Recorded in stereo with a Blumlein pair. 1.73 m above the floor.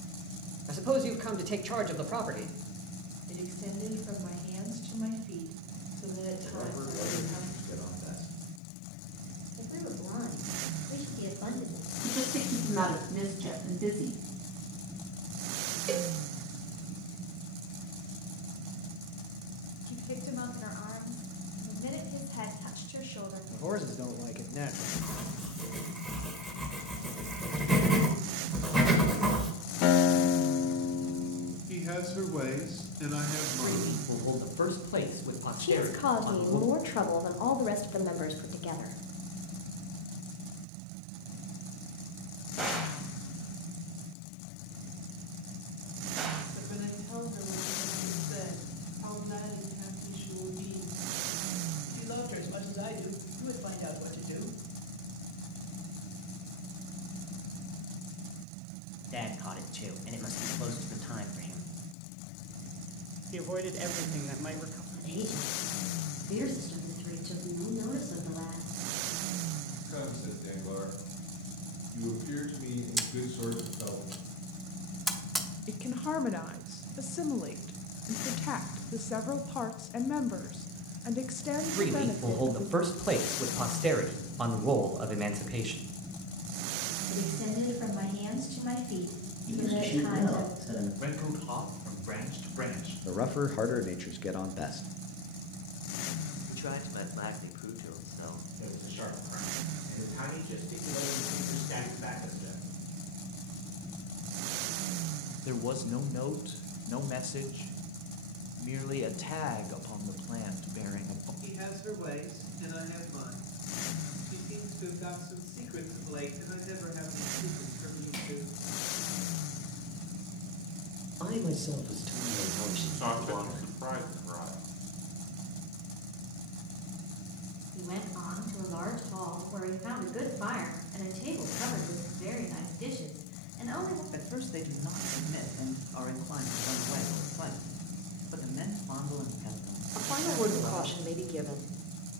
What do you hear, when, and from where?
0.7 s a man speaking: 20° right, 0.9 m
3.3 s a woman speaking: 15° left, 2.5 m
6.4 s a man speaking: 50° left, 2.5 m
9.6 s a woman speaking: 60° left, 1.9 m
12.0 s a woman speaking: 20° right, 1.3 m
15.9 s a cowbell: 15° right, 1.1 m
19.9 s a woman speaking: 60° left, 1.0 m
23.5 s a man speaking: 40° left, 0.8 m
24.9 s writing: straight ahead, 1.4 m
29.8 s a guitar: 45° left, 0.5 m
31.7 s a man speaking: 10° left, 1.0 m
33.6 s a man speaking: 70° left, 0.8 m
35.6 s a woman speaking: 55° left, 0.9 m
42.6 s a gunshot: 15° right, 1.2 m
46.5 s a woman speaking: 45° left, 2.5 m
51.9 s a man speaking: 65° left, 1.3 m
59.1 s a man speaking: 20° left, 1.1 m
63.3 s a man speaking: 5° right, 1.1 m
64.9 s a woman speaking: 40° left, 2.5 m
69.9 s a man speaking: 50° left, 1.7 m
73.0 s a camera shutter: straight ahead, 0.7 m
75.7 s a woman speaking: 30° left, 0.5 m
81.8 s a man speaking: 10° right, 1.2 m
87.1 s a woman speaking: 45° left, 2.5 m
89.5 s a man speaking: 10° left, 3.5 m
91.0 s a man speaking: 45° left, 2.5 m
93.0 s a man speaking: 30° left, 0.7 m
96.5 s a man speaking: 65° left, 0.6 m
98.6 s a man speaking: 65° left, 2 m
105.5 s a man speaking: 50° left, 0.7 m
111.4 s a man speaking: 60° left, 4.5 m
118.1 s crushing: 35° left, 2 m
121.2 s a man speaking: 10° left, 1.9 m
122.9 s a man speaking: 35° left, 1.7 m
127.8 s a woman speaking: 25° left, 2 m
134.1 s a man speaking: 50° left, 1.3 m
139.9 s a woman speaking: 5° left, 1.2 m